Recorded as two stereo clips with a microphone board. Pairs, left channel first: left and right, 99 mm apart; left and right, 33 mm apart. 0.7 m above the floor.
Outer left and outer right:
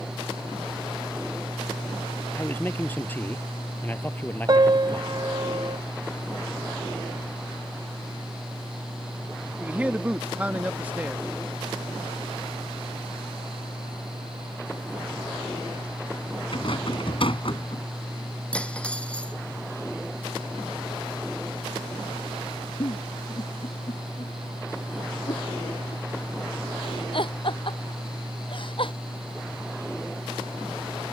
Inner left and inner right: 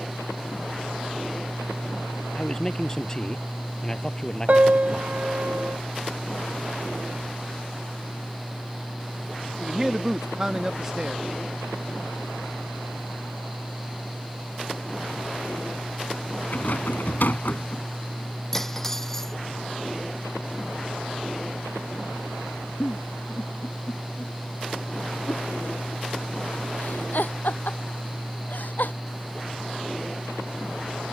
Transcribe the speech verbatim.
I was making some tea, and I thought you would like to. You can hear the boots pounding up the stairs.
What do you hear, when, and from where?
2.3 s a man speaking: 20° left (ahead or behind)
4.5 s a piano: 50° right (ahead or behind)
9.6 s a man speaking: 15° right (ahead or behind)
16.5 s a rattle: 65° left (ahead or behind)
18.5 s cutlery clinking: 10° left (ahead or behind)
22.8 s a giggle: 60° left (ahead or behind)